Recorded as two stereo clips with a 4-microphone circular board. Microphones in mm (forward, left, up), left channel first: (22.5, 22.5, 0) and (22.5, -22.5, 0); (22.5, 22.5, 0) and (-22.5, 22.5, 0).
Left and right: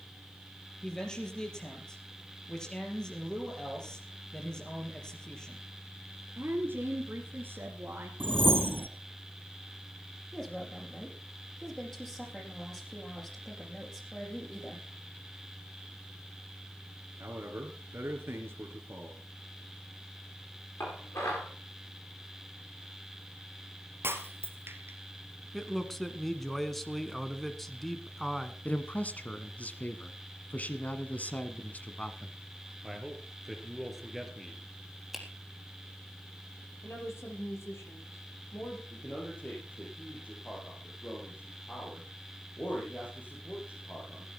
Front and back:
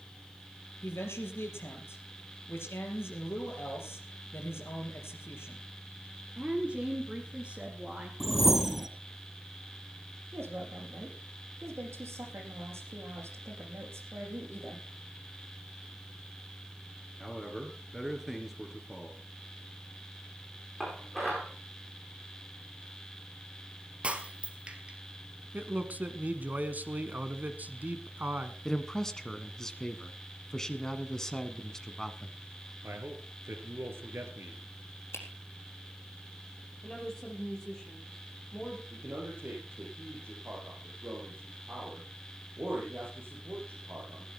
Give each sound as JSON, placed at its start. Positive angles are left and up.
{"t": 0.8, "sound": "a man speaking", "azimuth_deg": 20, "distance_m": 4.5}
{"t": 6.4, "sound": "a woman speaking", "azimuth_deg": -120, "distance_m": 2.0}
{"t": 8.2, "sound": "a whoosh", "azimuth_deg": -100, "distance_m": 0.8}
{"t": 10.3, "sound": "a woman speaking", "azimuth_deg": 170, "distance_m": 6.0}
{"t": 17.2, "sound": "a man speaking", "azimuth_deg": -90, "distance_m": 3.0}
{"t": 20.8, "sound": "dishes clattering", "azimuth_deg": 90, "distance_m": 8.0}
{"t": 24.0, "sound": "breaking glass", "azimuth_deg": -120, "distance_m": 1.8}
{"t": 25.5, "sound": "a man speaking", "azimuth_deg": 175, "distance_m": 1.4}
{"t": 28.6, "sound": "a man speaking", "azimuth_deg": 70, "distance_m": 1.2}
{"t": 32.8, "sound": "a man speaking", "azimuth_deg": -175, "distance_m": 3.0}
{"t": 35.1, "sound": "a finger snap", "azimuth_deg": 0, "distance_m": 4.0}
{"t": 36.8, "sound": "a woman speaking", "azimuth_deg": 75, "distance_m": 5.0}
{"t": 38.9, "sound": "a man speaking", "azimuth_deg": 140, "distance_m": 5.0}